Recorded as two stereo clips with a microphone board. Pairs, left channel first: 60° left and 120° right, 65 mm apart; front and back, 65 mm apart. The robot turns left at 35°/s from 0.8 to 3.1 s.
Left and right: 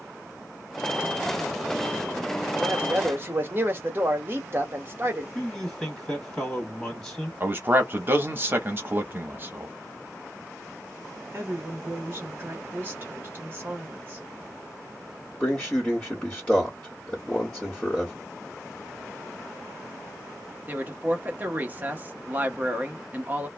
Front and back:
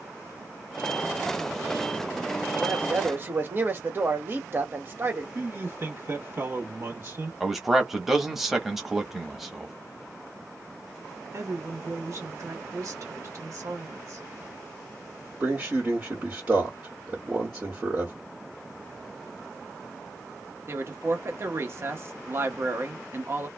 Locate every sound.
2.6 s a man speaking: 130° right, 1.2 m; by 5.2 s 150° right, 1.2 m
5.3 s a man speaking: 135° left, 1.6 m
7.4 s a man speaking: 95° right, 0.9 m
11.3 s a woman speaking: 175° right, 1.2 m
15.4 s a man speaking: 125° left, 1.3 m
20.7 s a woman speaking: 170° right, 0.8 m